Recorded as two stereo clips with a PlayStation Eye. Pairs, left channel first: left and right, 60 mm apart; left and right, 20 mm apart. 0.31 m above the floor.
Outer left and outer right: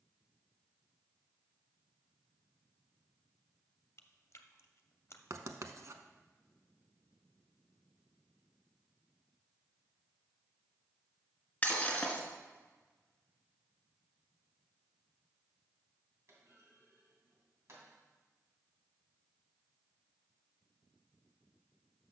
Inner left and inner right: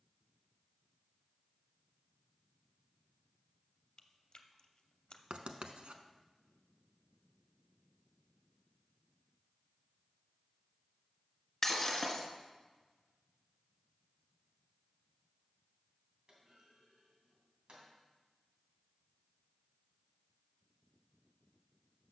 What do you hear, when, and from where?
4.0 s chewing: 50° left (ahead or behind), 0.6 m
5.3 s writing: 60° right (ahead or behind), 0.7 m
11.6 s breaking glass: 25° left (ahead or behind), 1.4 m
16.3 s a clunk: 55° right (ahead or behind), 2.5 m